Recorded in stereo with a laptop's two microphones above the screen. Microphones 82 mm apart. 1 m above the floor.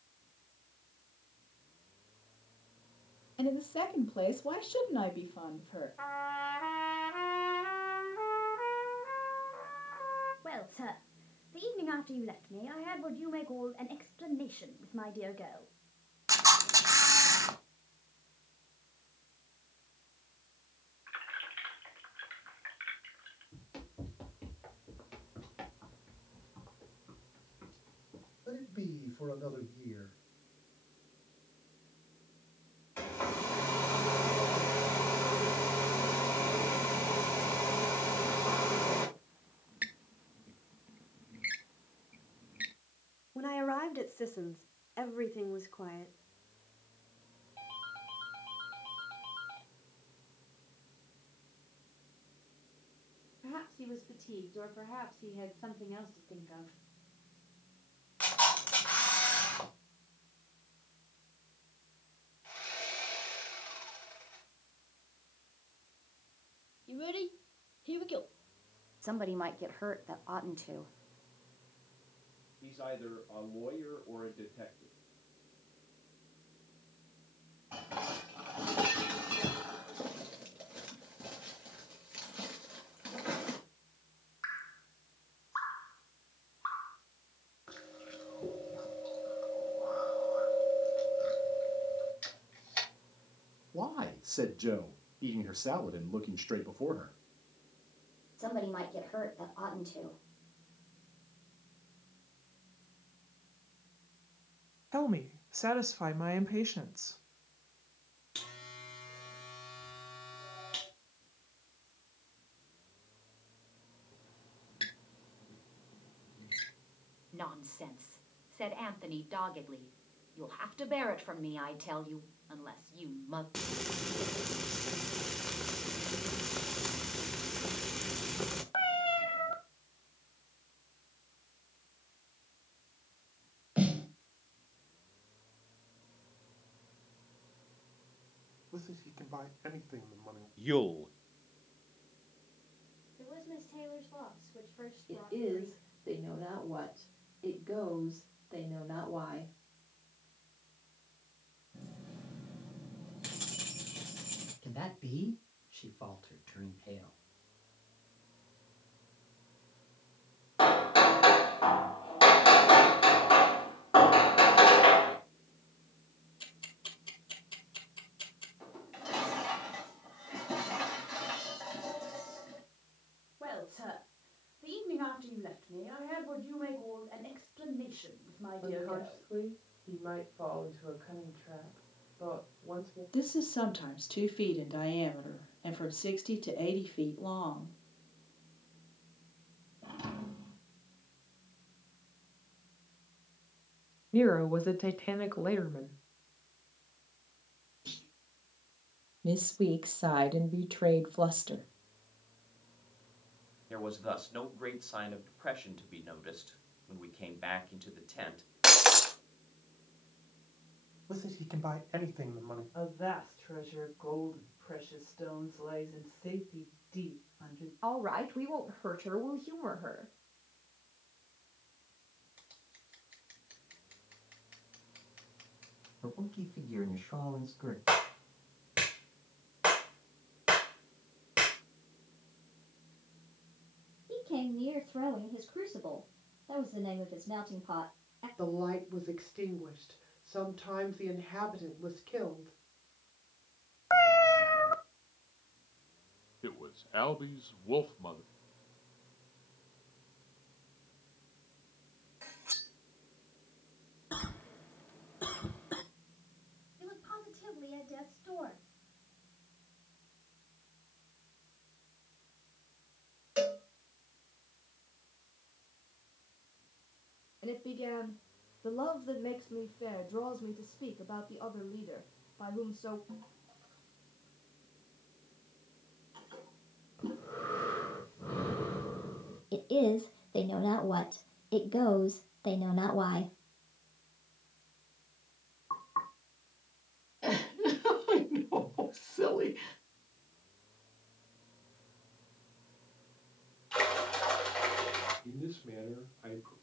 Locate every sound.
3.4 s a woman speaking: 70° left (ahead or behind), 1.4 m
6.0 s a trumpet: 15° left (ahead or behind), 1.9 m
10.4 s a woman speaking: 20° left (ahead or behind), 1.0 m
16.3 s a camera shutter: 40° right (ahead or behind), 0.6 m
21.1 s keys jangling: 25° right (ahead or behind), 4.5 m
23.5 s running footsteps: 5° left (ahead or behind), 5 m; by 28.3 s 30° right (ahead or behind), 4 m
28.4 s a man speaking: 35° left (ahead or behind), 4 m
33.0 s a hair dryer: 20° left (ahead or behind), 7 m
39.2 s a squeak: 15° right (ahead or behind), 0.5 m
43.4 s a woman speaking: 25° left (ahead or behind), 1.1 m
47.6 s a ringtone: 30° right (ahead or behind), 3.5 m
53.4 s a woman speaking: 45° left (ahead or behind), 1.9 m
58.2 s a camera shutter: 20° left (ahead or behind), 3.5 m
62.4 s sawing: 20° left (ahead or behind), 3 m
66.9 s a child speaking: 80° left, 0.9 m
69.0 s a woman speaking: 25° right (ahead or behind), 0.9 m
72.6 s a man speaking: 25° left (ahead or behind), 1.8 m
77.7 s dishes clattering: 20° right (ahead or behind), 3.5 m
79.1 s a drawer: 15° right (ahead or behind), 5 m
84.4 s dripping: 35° left (ahead or behind), 2.5 m
87.7 s chewing: 10° left (ahead or behind), 3.5 m
92.2 s a camera shutter: 15° left (ahead or behind), 6 m
93.7 s a man speaking: 45° right (ahead or behind), 1.2 m
98.4 s a woman speaking: 30° left (ahead or behind), 2.5 m
104.9 s a woman speaking: 30° right (ahead or behind), 0.8 m
108.3 s a buzzer: 5° left (ahead or behind), 5 m
114.1 s a squeak: 85° left, 1.5 m
117.3 s a woman speaking: 15° right (ahead or behind), 2.5 m
123.5 s frying: centre (ahead or behind), 1.2 m
128.7 s a cat meowing: 75° left (ahead or behind), 1.1 m
133.8 s a snare drum: 15° right (ahead or behind), 0.9 m
138.7 s a man speaking: 40° right (ahead or behind), 1.8 m
140.6 s a man speaking: 5° right (ahead or behind), 0.5 m
143.2 s a woman speaking: 20° left (ahead or behind), 4.5 m
145.1 s a woman speaking: 20° right (ahead or behind), 2.5 m
151.7 s keys jangling: 10° right (ahead or behind), 5 m
154.6 s a man speaking: 25° left (ahead or behind), 4 m
160.6 s hammering: 85° left, 1.6 m
166.4 s ticking: 70° left (ahead or behind), 1.9 m
168.6 s dishes clattering: 5° right (ahead or behind), 5.5 m
173.4 s a woman speaking: 25° right (ahead or behind), 3 m
178.6 s a woman speaking: 25° right (ahead or behind), 4.5 m
183.1 s a woman speaking: 80° left, 1.8 m
189.8 s a thud: 60° right (ahead or behind), 3.5 m
194.1 s a woman speaking: 20° left (ahead or behind), 0.8 m
197.8 s a clunk: 55° right (ahead or behind), 3.5 m
199.2 s a woman speaking: 70° right (ahead or behind), 0.9 m
203.7 s a man speaking: 10° right (ahead or behind), 3 m
208.6 s breaking glass: 5° right (ahead or behind), 1.5 m
211.1 s a man speaking: 40° right (ahead or behind), 3 m
212.7 s a woman speaking: 25° left (ahead or behind), 5.5 m
217.8 s a woman speaking: 30° right (ahead or behind), 0.9 m
222.4 s scissors: 15° right (ahead or behind), 6.5 m
226.0 s a man speaking: 5° left (ahead or behind), 5.5 m
227.9 s a clap: 15° right (ahead or behind), 3.5 m
234.1 s a woman speaking: 70° right (ahead or behind), 1.7 m
238.4 s a woman speaking: 10° right (ahead or behind), 3.5 m
243.9 s a cat meowing: 35° left (ahead or behind), 0.6 m
246.4 s a man speaking: 60° left (ahead or behind), 0.7 m
252.2 s cutlery clinking: 25° right (ahead or behind), 0.6 m
254.1 s a cough: 20° left (ahead or behind), 0.8 m
256.8 s a woman speaking: 20° left (ahead or behind), 7 m
263.4 s a cowbell: 15° right (ahead or behind), 5.5 m
267.4 s a woman speaking: 55° left (ahead or behind), 1.2 m
273.1 s a toilet flushing: 55° right (ahead or behind), 1.0 m
277.0 s breathing: 25° left (ahead or behind), 3.5 m
279.5 s a woman speaking: 65° left (ahead or behind), 0.8 m
285.7 s knocking: 80° left, 2 m
287.2 s a giggle: 5° left (ahead or behind), 6.5 m
293.7 s a splash: 10° left (ahead or behind), 1.9 m
295.2 s a man speaking: 20° right (ahead or behind), 2.5 m